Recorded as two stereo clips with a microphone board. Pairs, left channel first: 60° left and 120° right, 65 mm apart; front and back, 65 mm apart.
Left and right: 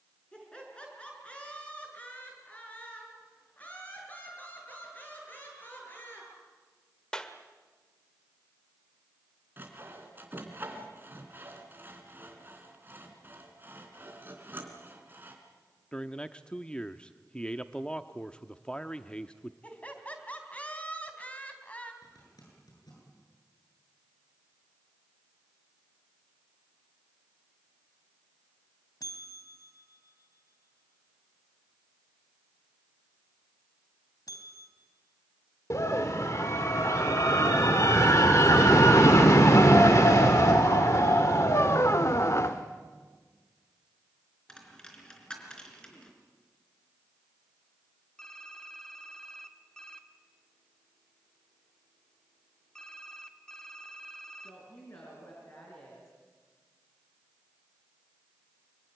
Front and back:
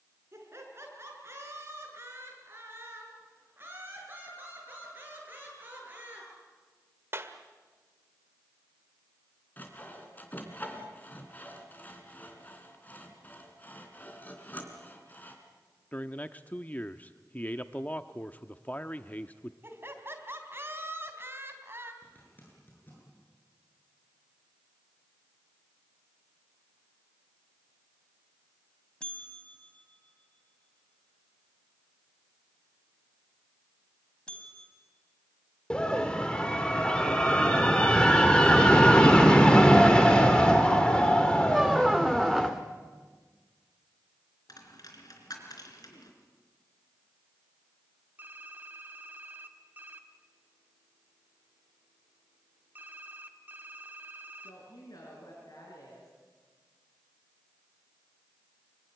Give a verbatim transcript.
During the next two years, he ate up the law course with a fiery haste which Don't you know what that is?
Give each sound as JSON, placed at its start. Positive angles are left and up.
{"t": 0.3, "sound": "laughter", "azimuth_deg": 135, "distance_m": 6.5}
{"t": 7.1, "sound": "a clap", "azimuth_deg": 135, "distance_m": 1.5}
{"t": 9.6, "sound": "sawing", "azimuth_deg": -65, "distance_m": 3.0}
{"t": 15.9, "sound": "a man speaking", "azimuth_deg": 10, "distance_m": 0.7}
{"t": 19.6, "sound": "laughter", "azimuth_deg": 130, "distance_m": 3.5}
{"t": 22.0, "sound": "a zipper", "azimuth_deg": 60, "distance_m": 9.0}
{"t": 29.0, "sound": "a bell", "azimuth_deg": 75, "distance_m": 3.0}
{"t": 35.7, "sound": "a scream", "azimuth_deg": 75, "distance_m": 1.5}
{"t": 41.5, "sound": "a squeak", "azimuth_deg": 95, "distance_m": 0.8}
{"t": 44.5, "sound": "a dropped coin", "azimuth_deg": -15, "distance_m": 4.0}
{"t": 48.2, "sound": "typing on a keyboard", "azimuth_deg": 135, "distance_m": 1.7}
{"t": 54.4, "sound": "a woman speaking", "azimuth_deg": 10, "distance_m": 6.0}